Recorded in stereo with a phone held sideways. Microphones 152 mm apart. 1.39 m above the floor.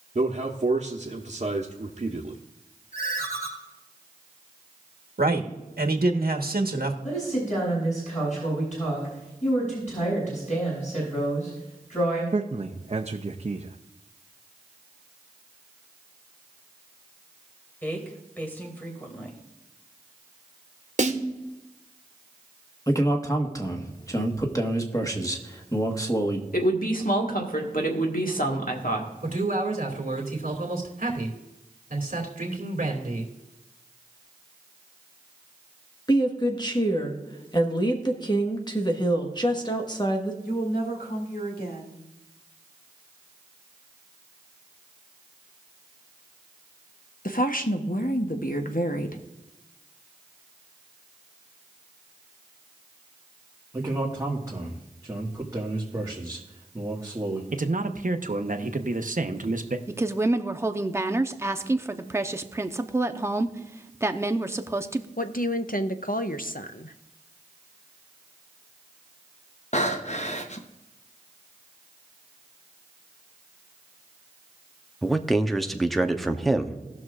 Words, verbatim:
Note how force is emphasized repeatedly. Right, and he didn't have sense enough. Let us sit down on this couch while we talk. You are too tired to stand, said Rose, drawing... Certainly, answered Yaquita. Bake, basting frequently. Like an automaton, John put down his brushes and walked slowly. It would be small comfort, but it would be some, I thought. For two hours afterwards, he felt almost happy and sat drinking brandy. Be of good cheer and lead the king to the hill just outside the... You will never come here again. The fashion of wearing the beard varied. Like an automaton, John put down his brushes and walked slowly. It did not appear to him that he could be the same to Miss Betty. Because women were holding banners asking for the precious principle at home that men were supposed to... What do you intend to call your son? What danger is to be dreaded from him?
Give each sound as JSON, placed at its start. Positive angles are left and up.
{"t": 0.1, "sound": "a man speaking", "side_deg": -50, "distance_m": 1.0}
{"t": 2.9, "sound": "a ringtone", "side_deg": 55, "distance_m": 4.5}
{"t": 5.2, "sound": "a man speaking", "side_deg": -85, "distance_m": 1.3}
{"t": 7.0, "sound": "a woman speaking", "side_deg": 55, "distance_m": 5.5}
{"t": 12.3, "sound": "a man speaking", "side_deg": -45, "distance_m": 0.6}
{"t": 17.8, "sound": "a woman speaking", "side_deg": 10, "distance_m": 2.5}
{"t": 21.0, "sound": "a snare drum", "side_deg": -55, "distance_m": 1.5}
{"t": 22.9, "sound": "a man speaking", "side_deg": 20, "distance_m": 1.3}
{"t": 26.5, "sound": "a woman speaking", "side_deg": 70, "distance_m": 1.6}
{"t": 29.2, "sound": "a man speaking", "side_deg": -65, "distance_m": 2.5}
{"t": 36.1, "sound": "a woman speaking", "side_deg": 30, "distance_m": 1.3}
{"t": 40.4, "sound": "a woman speaking", "side_deg": 80, "distance_m": 2.0}
{"t": 47.2, "sound": "a woman speaking", "side_deg": 65, "distance_m": 0.9}
{"t": 53.7, "sound": "a man speaking", "side_deg": -20, "distance_m": 1.6}
{"t": 57.5, "sound": "a man speaking", "side_deg": -60, "distance_m": 0.9}
{"t": 59.9, "sound": "a woman speaking", "side_deg": -15, "distance_m": 0.7}
{"t": 65.2, "sound": "a woman speaking", "side_deg": 65, "distance_m": 0.6}
{"t": 69.7, "sound": "breathing", "side_deg": 50, "distance_m": 0.8}
{"t": 75.0, "sound": "a man speaking", "side_deg": 0, "distance_m": 0.7}